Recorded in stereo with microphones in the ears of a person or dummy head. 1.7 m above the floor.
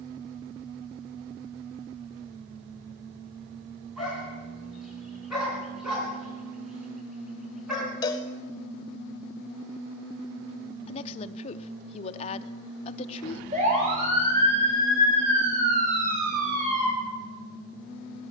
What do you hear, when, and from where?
4.0 s a dog barking: centre (ahead or behind), 4.5 m
8.0 s a cowbell: 15° left (ahead or behind), 0.7 m
10.9 s a woman speaking: 35° left (ahead or behind), 0.6 m
13.5 s a siren: 40° right (ahead or behind), 8 m